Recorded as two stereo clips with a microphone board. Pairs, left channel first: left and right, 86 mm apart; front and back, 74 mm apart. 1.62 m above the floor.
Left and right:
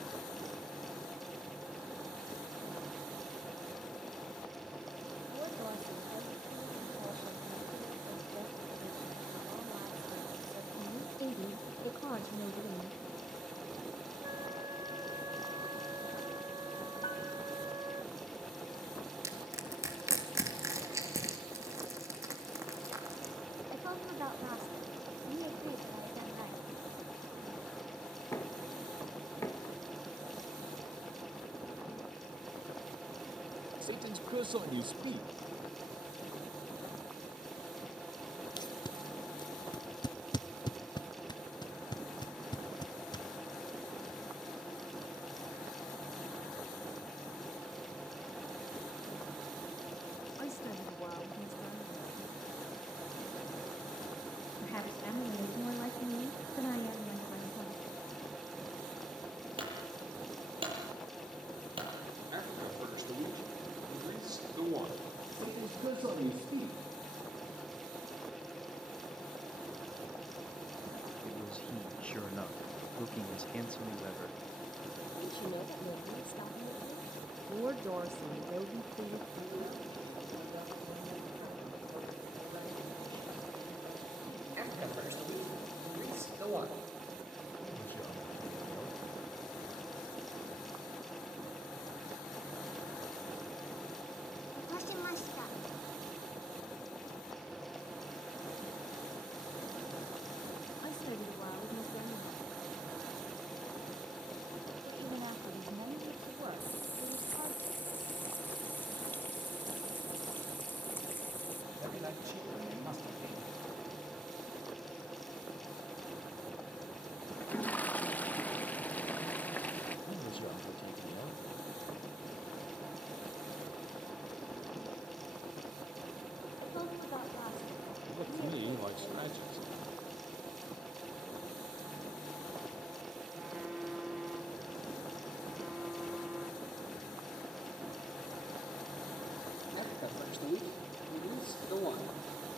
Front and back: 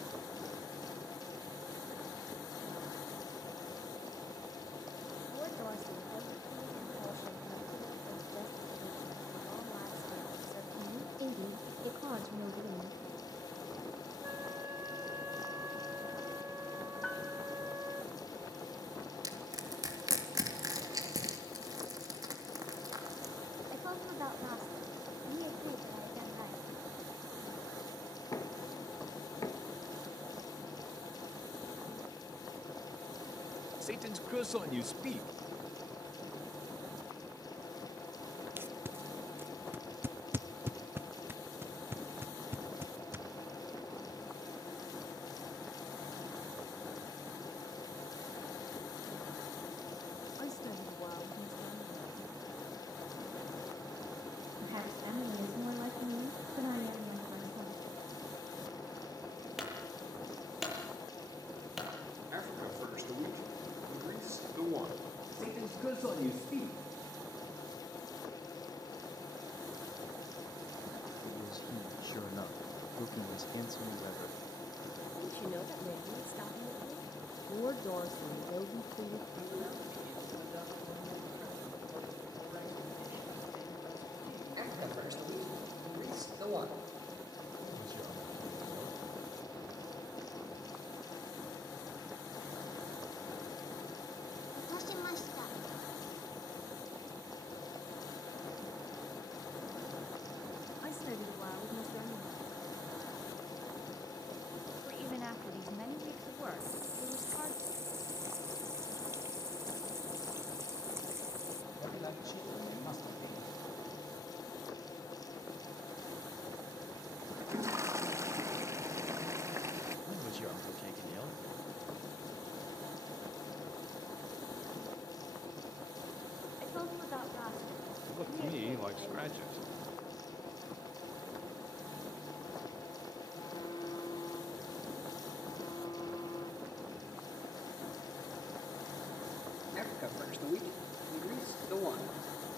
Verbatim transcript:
Indeed, because no wind. I told him about Master. He agreed that I done right. Satan's curse on you, speak. Perhaps Emily is more like me than I am like myself. Africa furnished the wheat, and Greece the wine. Satan's curse on you, speak. It was he, sure enough, looking as handsome as ever. Didn't you know that nobody would stop him? Lord Darcy, though he pleaded for you. Africa first, the wheat, Greece, the wine. I studied a while with Miss Daniel. For even after these many weeks of work, it was hard to. Very like children, they must have been. When was your uncle taken ill? I told him about last week. It looked to me like scratches. Africa furnished the wheat, and Greece the wine.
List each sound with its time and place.
5.3 s a woman speaking: 50° right, 2 m
10.8 s a woman speaking: 145° left, 1.4 m
14.2 s a flute: 130° right, 1.1 m
17.0 s a piano: 85° left, 5.5 m
19.2 s crushing: 145° right, 3.5 m
23.7 s a woman speaking: 140° right, 2.5 m
28.3 s knocking: 35° left, 1.4 m
33.8 s a man speaking: 95° right, 0.5 m
38.6 s tape being pulled: 120° left, 0.7 m
50.4 s a woman speaking: 30° left, 2.5 m
54.6 s a woman speaking: 160° left, 4 m
59.6 s a clunk: 95° right, 9 m
62.3 s a man speaking: 130° right, 5.5 m
65.3 s a man speaking: 80° right, 4.5 m
71.2 s a man speaking: 15° left, 1.0 m
75.2 s a woman speaking: 65° left, 1.8 m
77.5 s a woman speaking: 30° right, 0.8 m
79.3 s a man speaking: 120° right, 8 m
84.5 s a man speaking: 150° right, 6.5 m
87.6 s a man speaking: 155° left, 6 m
94.6 s a woman speaking: 30° left, 1.3 m
100.8 s a woman speaking: 55° left, 2 m
104.8 s a woman speaking: 95° right, 1.1 m
106.6 s a running tap: 150° left, 1.1 m
111.7 s a man speaking: 40° right, 9 m
117.4 s a toilet flushing: 155° left, 0.6 m
120.1 s a man speaking: 90° left, 1.3 m
126.6 s a woman speaking: 80° left, 4.5 m
128.1 s a man speaking: 110° right, 1.0 m
133.3 s a phone buzzing: 15° right, 2.5 m
139.7 s a man speaking: 85° left, 4 m